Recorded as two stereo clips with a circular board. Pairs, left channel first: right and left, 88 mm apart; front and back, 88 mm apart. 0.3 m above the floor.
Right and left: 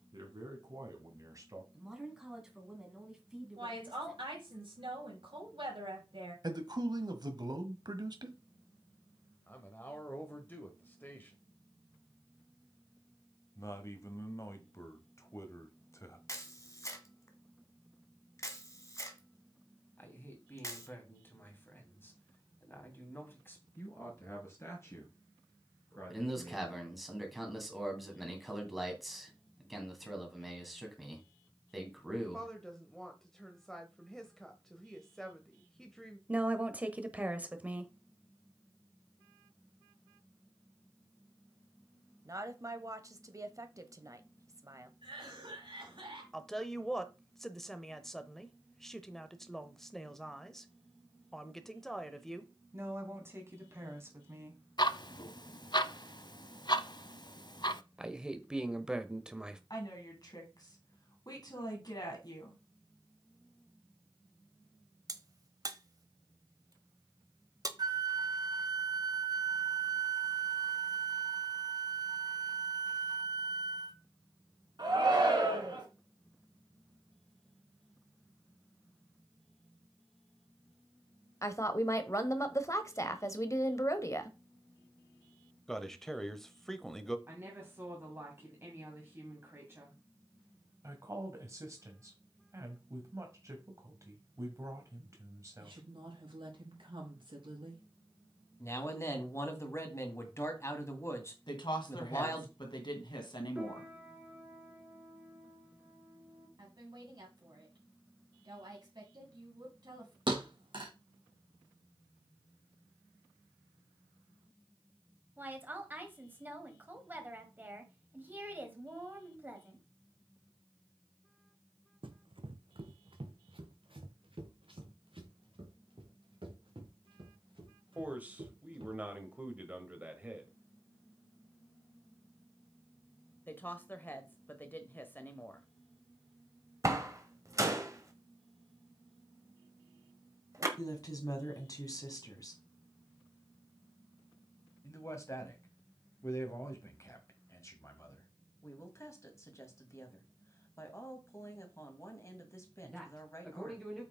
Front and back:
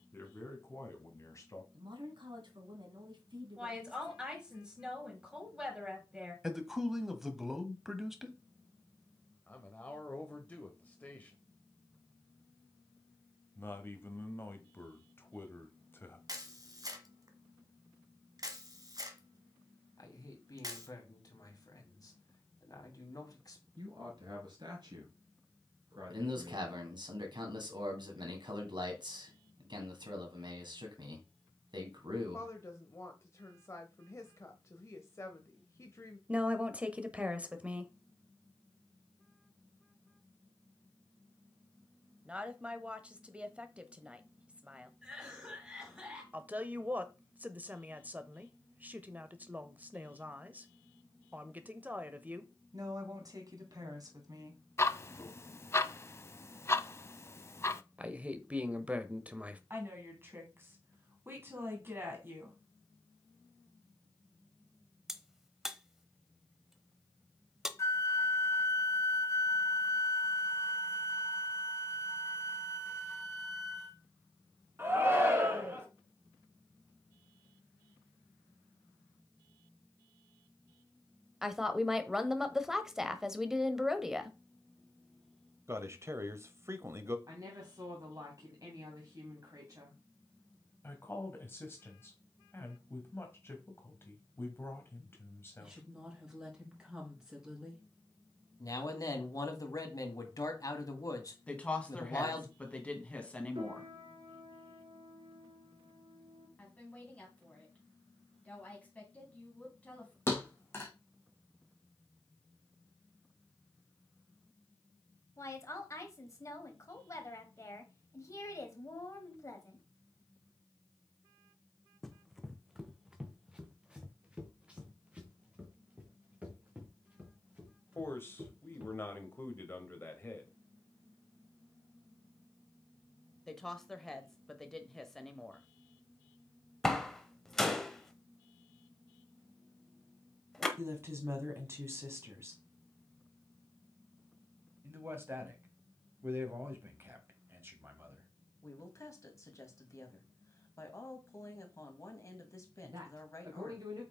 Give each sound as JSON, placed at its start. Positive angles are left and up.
{"t": 0.1, "sound": "a man speaking", "azimuth_deg": 60, "distance_m": 2.5}
{"t": 1.7, "sound": "a woman speaking", "azimuth_deg": 175, "distance_m": 2.0}
{"t": 3.5, "sound": "a woman speaking", "azimuth_deg": 100, "distance_m": 5.0}
{"t": 6.4, "sound": "a man speaking", "azimuth_deg": 95, "distance_m": 1.4}
{"t": 9.5, "sound": "a man speaking", "azimuth_deg": -50, "distance_m": 1.1}
{"t": 13.6, "sound": "a man speaking", "azimuth_deg": -55, "distance_m": 1.3}
{"t": 16.3, "sound": "a camera shutter", "azimuth_deg": -140, "distance_m": 1.5}
{"t": 20.0, "sound": "a man speaking", "azimuth_deg": -30, "distance_m": 2.5}
{"t": 23.8, "sound": "a man speaking", "azimuth_deg": -150, "distance_m": 4.0}
{"t": 26.1, "sound": "a man speaking", "azimuth_deg": 180, "distance_m": 2.5}
{"t": 32.3, "sound": "a woman speaking", "azimuth_deg": -10, "distance_m": 1.0}
{"t": 36.3, "sound": "a woman speaking", "azimuth_deg": 135, "distance_m": 1.0}
{"t": 42.2, "sound": "a woman speaking", "azimuth_deg": 110, "distance_m": 1.1}
{"t": 45.0, "sound": "a cough", "azimuth_deg": 100, "distance_m": 5.0}
{"t": 46.3, "sound": "a woman speaking", "azimuth_deg": -170, "distance_m": 0.9}
{"t": 52.7, "sound": "a woman speaking", "azimuth_deg": 145, "distance_m": 2.5}
{"t": 54.8, "sound": "ticking", "azimuth_deg": -60, "distance_m": 0.5}
{"t": 58.0, "sound": "a man speaking", "azimuth_deg": 150, "distance_m": 0.8}
{"t": 59.7, "sound": "a woman speaking", "azimuth_deg": -120, "distance_m": 2.5}
{"t": 65.1, "sound": "a crack", "azimuth_deg": 100, "distance_m": 0.8}
{"t": 67.8, "sound": "a flute", "azimuth_deg": 50, "distance_m": 1.0}
{"t": 74.8, "sound": "a shout", "azimuth_deg": 120, "distance_m": 3.5}
{"t": 81.4, "sound": "a woman speaking", "azimuth_deg": -100, "distance_m": 1.0}
{"t": 85.7, "sound": "a man speaking", "azimuth_deg": -170, "distance_m": 1.0}
{"t": 87.3, "sound": "a woman speaking", "azimuth_deg": 145, "distance_m": 2.0}
{"t": 90.8, "sound": "a woman speaking", "azimuth_deg": 55, "distance_m": 1.7}
{"t": 95.6, "sound": "a woman speaking", "azimuth_deg": 100, "distance_m": 4.5}
{"t": 98.6, "sound": "a man speaking", "azimuth_deg": -40, "distance_m": 2.0}
{"t": 101.5, "sound": "a woman speaking", "azimuth_deg": -75, "distance_m": 2.0}
{"t": 103.5, "sound": "a piano", "azimuth_deg": 165, "distance_m": 1.8}
{"t": 106.6, "sound": "a woman speaking", "azimuth_deg": 70, "distance_m": 2.5}
{"t": 110.3, "sound": "a thud", "azimuth_deg": 60, "distance_m": 3.0}
{"t": 115.4, "sound": "a woman speaking", "azimuth_deg": 30, "distance_m": 2.0}
{"t": 122.0, "sound": "running footsteps", "azimuth_deg": 85, "distance_m": 0.8}
{"t": 128.0, "sound": "a man speaking", "azimuth_deg": 35, "distance_m": 1.6}
{"t": 133.5, "sound": "a woman speaking", "azimuth_deg": -80, "distance_m": 1.0}
{"t": 136.8, "sound": "a door slam", "azimuth_deg": 85, "distance_m": 1.3}
{"t": 140.8, "sound": "a woman speaking", "azimuth_deg": -125, "distance_m": 2.5}
{"t": 144.8, "sound": "a man speaking", "azimuth_deg": -130, "distance_m": 1.8}
{"t": 148.6, "sound": "a woman speaking", "azimuth_deg": -45, "distance_m": 2.0}
{"t": 152.8, "sound": "a man speaking", "azimuth_deg": -175, "distance_m": 2.0}